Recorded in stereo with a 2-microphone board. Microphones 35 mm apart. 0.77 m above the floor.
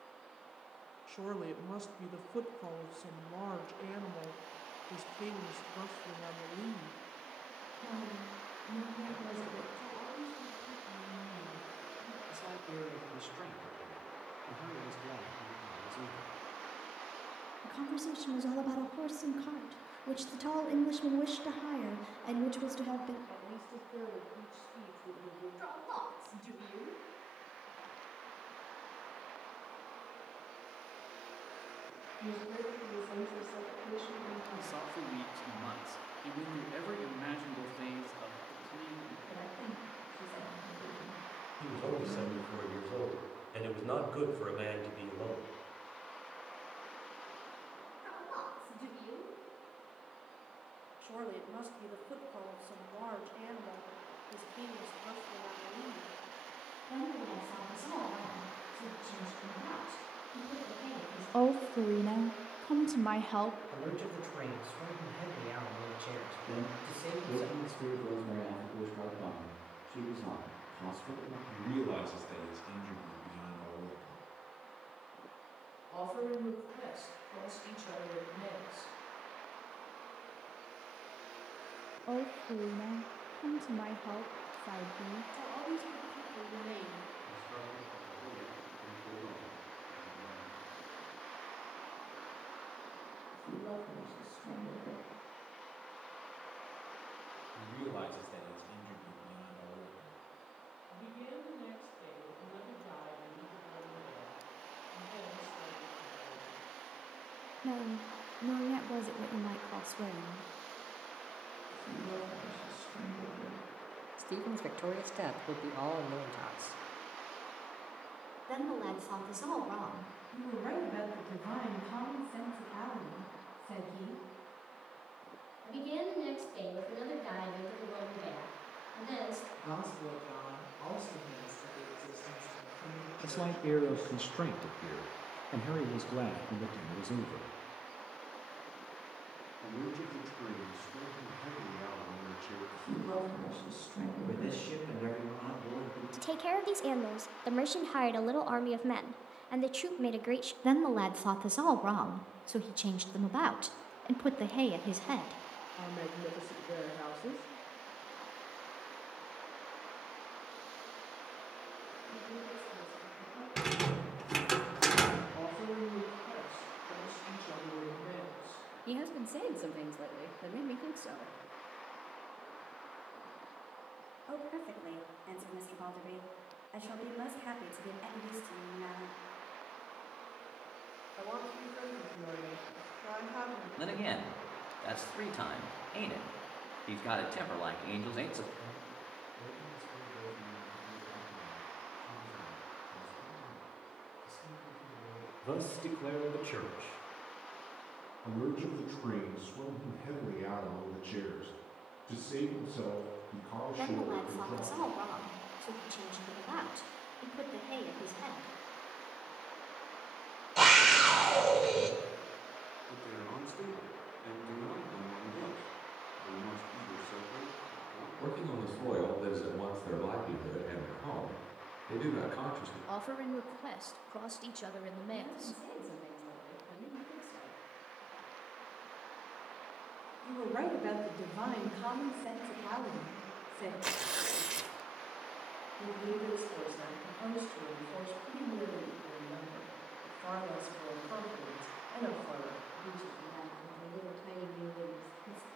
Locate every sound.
1.1 s a woman speaking: 10° left (ahead or behind), 0.8 m
7.8 s a woman speaking: 15° right (ahead or behind), 3 m
9.8 s a woman speaking: 55° left (ahead or behind), 5.5 m
12.3 s a man speaking: 25° right (ahead or behind), 1.8 m
17.6 s a woman speaking: 5° right (ahead or behind), 1.7 m
23.2 s a woman speaking: 15° left (ahead or behind), 9 m
25.6 s a woman speaking: 5° left (ahead or behind), 5 m
32.2 s a woman speaking: 30° right (ahead or behind), 5.5 m
34.5 s a man speaking: 5° left (ahead or behind), 1.6 m
39.3 s a woman speaking: 70° left (ahead or behind), 3 m
41.6 s a man speaking: 10° left (ahead or behind), 3.5 m
48.0 s a woman speaking: 25° left (ahead or behind), 6 m
51.0 s a woman speaking: 55° right (ahead or behind), 1.9 m
56.9 s a woman speaking: 15° left (ahead or behind), 5 m
61.3 s a woman speaking: 15° left (ahead or behind), 0.8 m
63.7 s a man speaking: 45° right (ahead or behind), 4 m
66.5 s a man speaking: 5° right (ahead or behind), 7.5 m
71.5 s a man speaking: centre (ahead or behind), 6.5 m
75.9 s a woman speaking: centre (ahead or behind), 7 m
82.1 s a woman speaking: 10° right (ahead or behind), 0.5 m
85.3 s a woman speaking: 50° right (ahead or behind), 1.9 m
87.2 s a man speaking: 10° right (ahead or behind), 8.5 m
93.3 s a woman speaking: 25° left (ahead or behind), 7 m
97.5 s a man speaking: 60° left (ahead or behind), 4 m
100.9 s a woman speaking: 50° left (ahead or behind), 4 m
107.6 s a woman speaking: 55° right (ahead or behind), 0.8 m
111.7 s a woman speaking: 10° right (ahead or behind), 6.5 m
114.2 s a man speaking: 55° right (ahead or behind), 0.9 m
118.5 s a woman speaking: 20° right (ahead or behind), 3 m
120.3 s a woman speaking: 35° left (ahead or behind), 6.5 m
125.6 s a woman speaking: centre (ahead or behind), 7.5 m
129.6 s a woman speaking: 35° left (ahead or behind), 6 m
133.2 s a man speaking: 35° left (ahead or behind), 1.0 m
139.6 s a man speaking: centre (ahead or behind), 1.6 m
142.7 s a woman speaking: 20° left (ahead or behind), 6 m
144.2 s a man speaking: 35° left (ahead or behind), 7 m
146.1 s a woman speaking: 10° right (ahead or behind), 0.6 m
150.6 s a woman speaking: 35° right (ahead or behind), 0.7 m
155.8 s a woman speaking: centre (ahead or behind), 0.9 m
162.1 s a woman speaking: 45° left (ahead or behind), 6 m
163.6 s a rattle: 10° left (ahead or behind), 1.0 m
165.3 s a woman speaking: 60° left (ahead or behind), 1.8 m
168.9 s a woman speaking: 50° right (ahead or behind), 1.2 m
174.3 s a woman speaking: 65° right (ahead or behind), 1.8 m
181.2 s a woman speaking: 35° right (ahead or behind), 3.5 m
183.8 s a man speaking: 40° left (ahead or behind), 1.8 m
188.6 s a man speaking: 10° left (ahead or behind), 6.5 m
195.4 s a man speaking: 55° left (ahead or behind), 2.5 m
198.2 s a man speaking: 30° left (ahead or behind), 5 m
203.8 s a woman speaking: 45° right (ahead or behind), 2 m
210.6 s a scream: centre (ahead or behind), 3 m
212.9 s a man speaking: 65° left (ahead or behind), 2 m
218.2 s a man speaking: 15° left (ahead or behind), 5.5 m
222.9 s a woman speaking: 20° left (ahead or behind), 0.9 m
225.1 s a woman speaking: 80° left, 4 m
230.2 s a woman speaking: 15° right (ahead or behind), 2.5 m
233.8 s tearing paper: 20° right (ahead or behind), 1.3 m
235.8 s a woman speaking: 40° right (ahead or behind), 3.5 m
242.7 s a woman speaking: 30° left (ahead or behind), 5 m